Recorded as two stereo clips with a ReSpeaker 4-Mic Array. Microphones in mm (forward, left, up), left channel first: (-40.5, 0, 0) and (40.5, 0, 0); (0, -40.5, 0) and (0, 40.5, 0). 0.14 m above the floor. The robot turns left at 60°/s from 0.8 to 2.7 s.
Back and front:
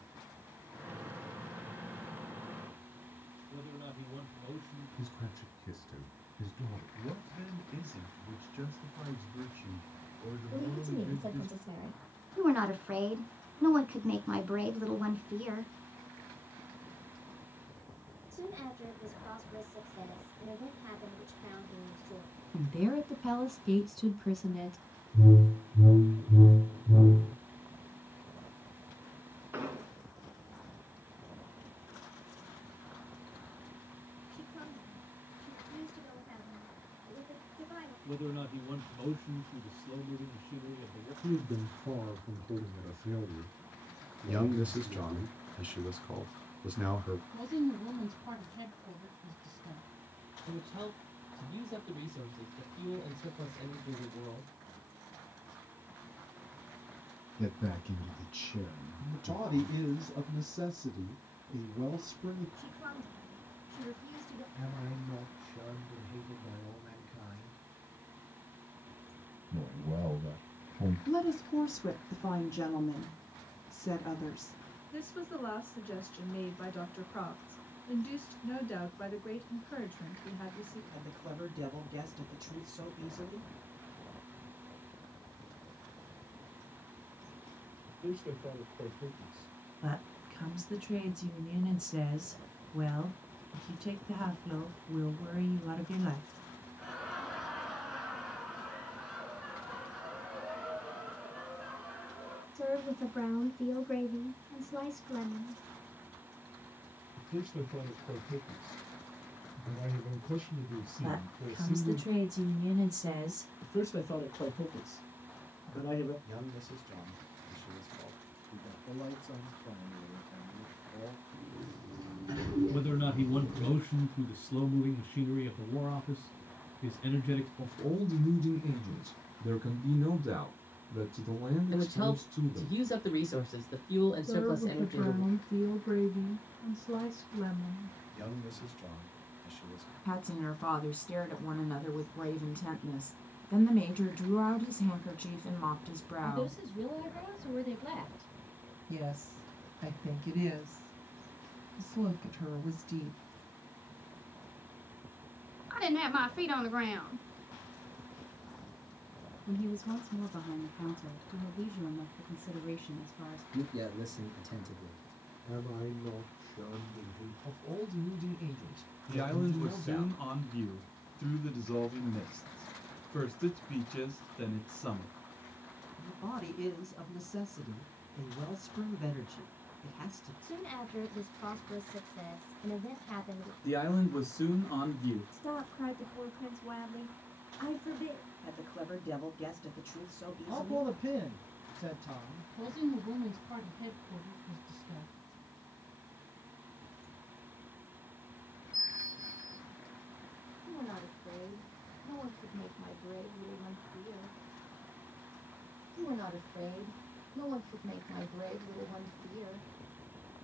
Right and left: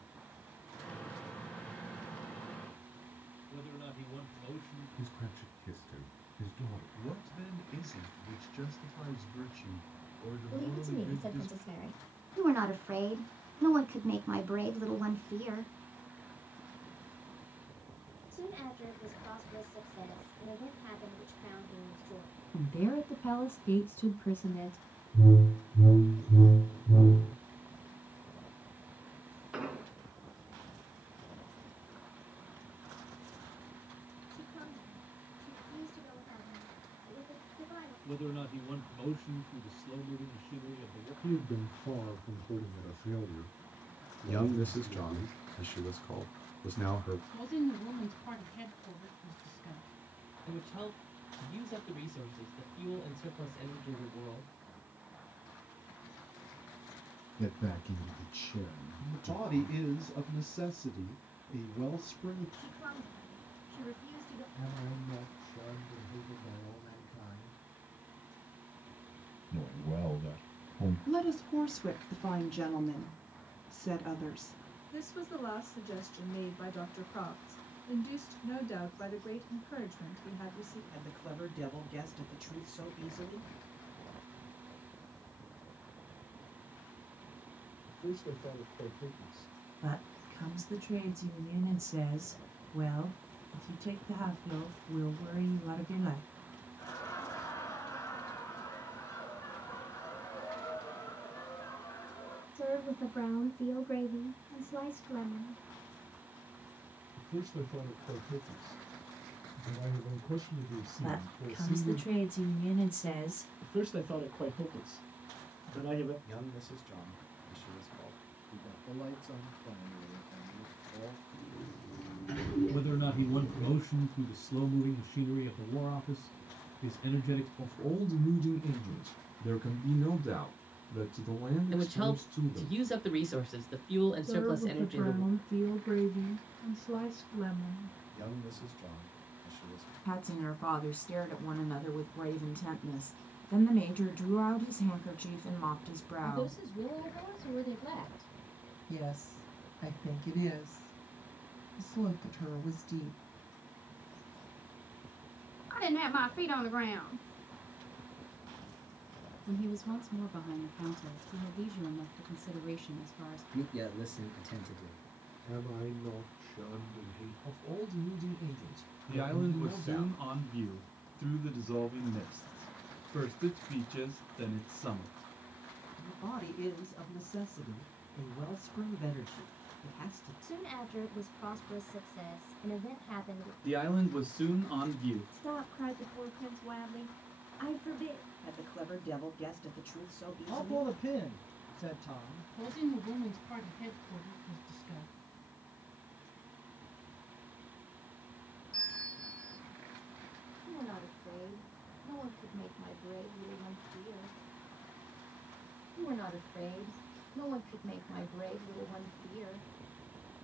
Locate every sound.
3.5 s a man speaking: 15° right, 3 m
5.0 s a man speaking: 145° right, 1.6 m
7.0 s a man speaking: 15° right, 1.3 m
10.5 s a woman speaking: 5° right, 2.5 m
12.4 s a woman speaking: 55° left, 1.2 m
18.3 s a woman speaking: 40° left, 2 m
22.5 s a woman speaking: 95° right, 1.1 m
25.1 s a whoosh: 70° right, 1.5 m
29.5 s an explosion: 20° left, 0.8 m
34.3 s a woman speaking: 70° left, 2.5 m
38.0 s a man speaking: 5° left, 1.8 m
41.2 s a man speaking: 40° right, 1.9 m
44.3 s a man speaking: 50° right, 1.2 m
47.3 s a woman speaking: 20° right, 2.5 m
50.5 s a man speaking: 5° right, 2.5 m
57.4 s a man speaking: 120° right, 1.2 m
59.0 s a man speaking: 5° right, 2.5 m
62.6 s a woman speaking: 35° left, 1.5 m
64.5 s a man speaking: 80° right, 2.5 m
69.5 s a man speaking: 10° right, 2.5 m
71.1 s a woman speaking: 170° right, 1.4 m
74.9 s a woman speaking: 125° right, 1.6 m
80.9 s a man speaking: straight ahead, 2.5 m
87.9 s a man speaking: 70° right, 2 m
89.8 s a woman speaking: 75° left, 1.4 m
96.8 s laughter: 80° right, 1.5 m
102.5 s a woman speaking: 100° right, 1.5 m
107.2 s a man speaking: 70° left, 2.5 m
111.0 s a woman speaking: 30° right, 2.5 m
113.6 s a man speaking: 160° left, 1.3 m
116.2 s a man speaking: 5° left, 2 m
118.5 s a man speaking: 155° left, 1.6 m
121.3 s a sliding door: 25° right, 2.5 m
122.7 s a man speaking: 120° right, 1.8 m
127.6 s a man speaking: 25° left, 1.2 m
131.7 s a man speaking: 175° left, 1.6 m
134.2 s a woman speaking: straight behind, 1.2 m
138.1 s a man speaking: 90° left, 2 m
140.1 s a woman speaking: 135° right, 1.1 m
146.2 s a woman speaking: 95° right, 2 m
148.9 s a woman speaking: 45° right, 2.5 m
155.7 s a woman speaking: 65° right, 1.1 m
159.5 s a woman speaking: 170° left, 1.1 m
163.5 s a man speaking: 15° left, 1.8 m
165.4 s a man speaking: 155° left, 2 m
167.4 s a man speaking: 70° left, 2.5 m
169.1 s a man speaking: 130° left, 1.1 m
176.0 s a man speaking: 100° right, 1.1 m
180.4 s a woman speaking: 150° right, 1.0 m
183.6 s a man speaking: 155° left, 1.5 m
185.3 s a woman speaking: 145° right, 1.3 m
188.4 s a man speaking: 135° right, 1.2 m
190.5 s a man speaking: 40° right, 2.5 m
192.5 s a woman speaking: 10° right, 3 m
198.7 s a bell: 10° right, 2.5 m
200.7 s a woman speaking: 135° left, 1.6 m
206.0 s a woman speaking: 10° right, 2.5 m